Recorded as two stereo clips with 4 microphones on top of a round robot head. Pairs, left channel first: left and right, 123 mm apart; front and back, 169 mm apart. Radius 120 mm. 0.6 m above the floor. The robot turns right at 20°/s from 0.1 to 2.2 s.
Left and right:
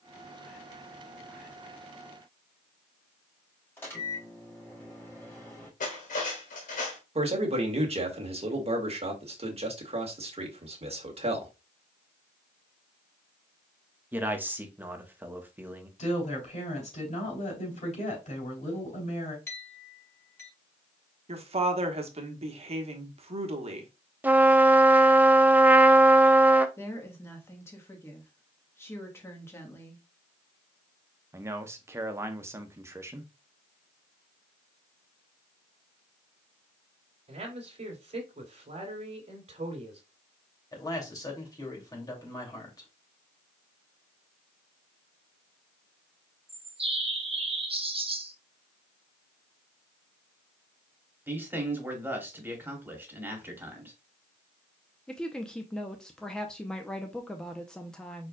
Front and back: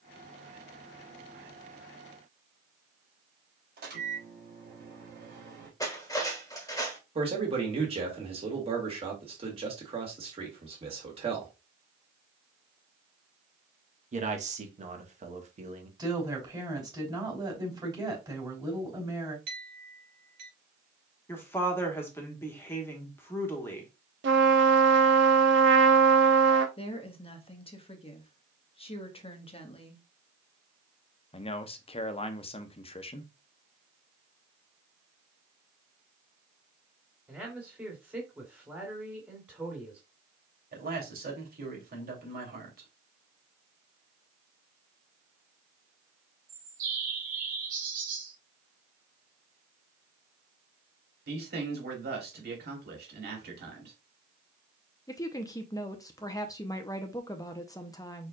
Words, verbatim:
Of course, everybody knew Jeff and his little barber shop that stood just across the street from Smith's hotel. Yet I seek not a fellow feeling. Still, their parents did not let them forget they were little Americans. Your father has been behaving brutally. There is nothing to forgive, she returned gently. I know, said Caroline with some contrition. An atmosphere thick with flattery and toadyism. At last a sudden fury flamed up in my heart. These things were thus to be accomplished in after times. If you can keep notes, perhaps you might write a book about it sometime.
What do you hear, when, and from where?
3.8 s a microwave: 160° left, 3.5 m
5.8 s cutlery clinking: 70° left, 1.9 m
7.2 s a man speaking: 120° right, 1.8 m
14.1 s a man speaking: 160° right, 1.2 m
16.0 s a woman speaking: 110° left, 3.5 m
19.5 s a clink: 160° left, 3.5 m
21.3 s a woman speaking: 75° right, 1.2 m
24.2 s a trumpet: 165° right, 0.5 m
26.8 s a woman speaking: 30° left, 1.2 m
31.3 s a man speaking: 35° right, 0.7 m
37.3 s a man speaking: 105° right, 2.5 m
40.7 s a man speaking: 150° left, 2.5 m
46.5 s a bird: 130° right, 1.2 m
51.3 s a man speaking: 160° right, 2.5 m
55.1 s a woman speaking: 15° left, 0.7 m